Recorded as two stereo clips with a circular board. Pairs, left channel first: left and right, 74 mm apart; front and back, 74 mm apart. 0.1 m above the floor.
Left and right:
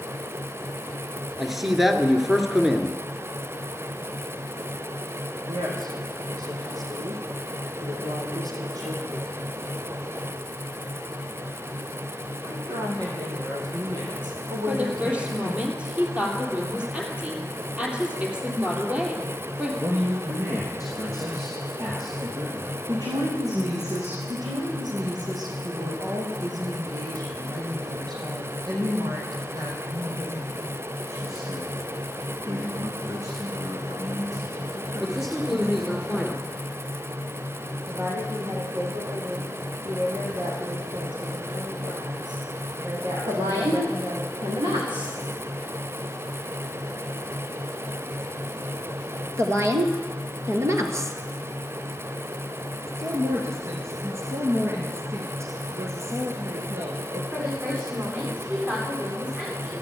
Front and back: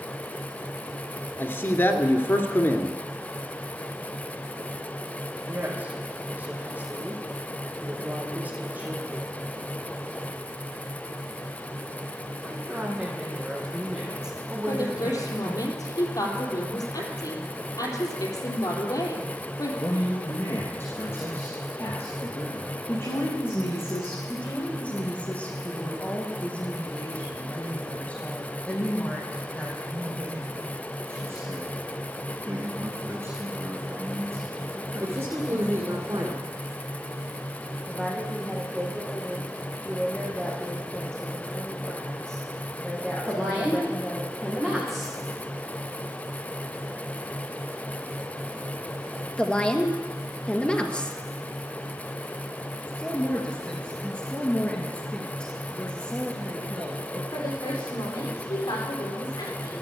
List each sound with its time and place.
1.4 s a man speaking: 5° right, 1.6 m
5.5 s a woman speaking: 115° right, 4.5 m
12.4 s a woman speaking: 100° right, 5 m
14.7 s a woman speaking: 15° right, 3 m
19.8 s a woman speaking: 50° right, 3 m
22.9 s a woman speaking: 60° right, 7 m
24.3 s a woman speaking: 70° right, 4.5 m
29.8 s a man speaking: 125° right, 5.5 m
35.0 s a man speaking: straight behind, 2 m
37.9 s a woman speaking: 80° right, 7.5 m
43.2 s a woman speaking: 90° right, 8 m
49.4 s a woman speaking: 70° right, 1.6 m
52.9 s a woman speaking: 70° right, 2 m
57.3 s a woman speaking: 20° right, 8 m